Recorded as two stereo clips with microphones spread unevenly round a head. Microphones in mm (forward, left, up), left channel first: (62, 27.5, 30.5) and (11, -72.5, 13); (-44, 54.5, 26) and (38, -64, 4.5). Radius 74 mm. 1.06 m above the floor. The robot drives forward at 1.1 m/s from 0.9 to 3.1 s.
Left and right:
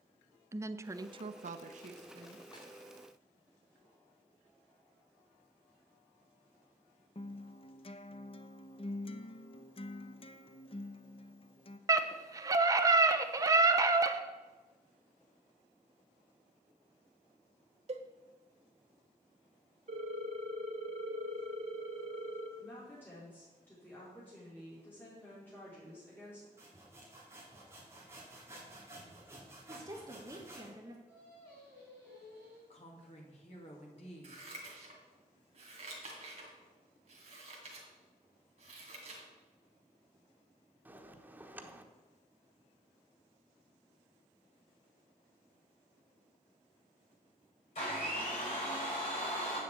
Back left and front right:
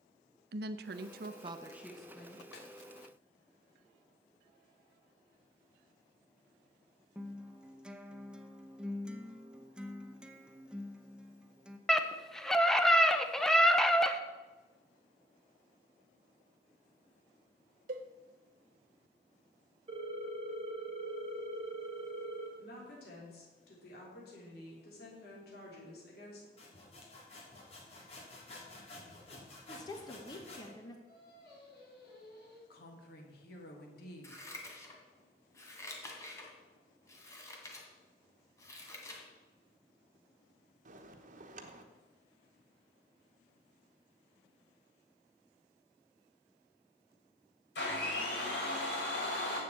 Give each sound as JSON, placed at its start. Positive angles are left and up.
{"t": 0.5, "sound": "a woman speaking", "azimuth_deg": -50, "distance_m": 0.7}
{"t": 2.5, "sound": "a snare drum", "azimuth_deg": 125, "distance_m": 1.3}
{"t": 7.2, "sound": "a guitar", "azimuth_deg": 25, "distance_m": 0.7}
{"t": 11.9, "sound": "a scream", "azimuth_deg": -140, "distance_m": 0.9}
{"t": 17.9, "sound": "a cowbell", "azimuth_deg": -90, "distance_m": 0.9}
{"t": 19.9, "sound": "a ringtone", "azimuth_deg": -110, "distance_m": 1.9}
{"t": 22.6, "sound": "a woman speaking", "azimuth_deg": 140, "distance_m": 3.5}
{"t": 26.6, "sound": "sawing", "azimuth_deg": 175, "distance_m": 3.0}
{"t": 29.7, "sound": "a woman speaking", "azimuth_deg": -170, "distance_m": 1.3}
{"t": 31.1, "sound": "singing", "azimuth_deg": 140, "distance_m": 5.0}
{"t": 32.7, "sound": "a woman speaking", "azimuth_deg": 105, "distance_m": 2.0}
{"t": 34.2, "sound": "scissors", "azimuth_deg": -170, "distance_m": 1.9}
{"t": 40.9, "sound": "a bell", "azimuth_deg": -50, "distance_m": 1.0}
{"t": 47.8, "sound": "a blender", "azimuth_deg": 115, "distance_m": 6.0}